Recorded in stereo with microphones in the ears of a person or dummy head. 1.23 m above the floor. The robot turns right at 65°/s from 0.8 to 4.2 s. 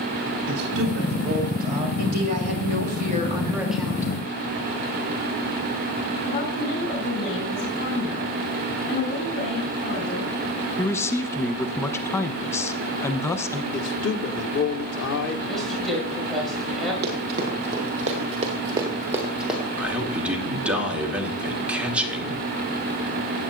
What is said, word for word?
It's stupid. Uh, Indeed, I had no fear on her account. How can you relate this conduct? And what way further? He received me with much kindness, and thus I... It's stupid. Mister Dick professed to I hope you didn't die of anything catching.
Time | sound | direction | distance
0.5 | a man speaking | 100° right | 2.5 m
2.0 | a woman speaking | 115° right | 3 m
6.2 | a woman speaking | 55° left (ahead or behind) | 4.5 m
10.8 | a man speaking | 15° left (ahead or behind) | 0.8 m
13.7 | a man speaking | 60° left (ahead or behind) | 1.6 m
15.5 | a woman speaking | 5° left (ahead or behind) | 6 m
17.0 | running footsteps | 50° right (ahead or behind) | 2.5 m
19.8 | a man speaking | 5° right (ahead or behind) | 2 m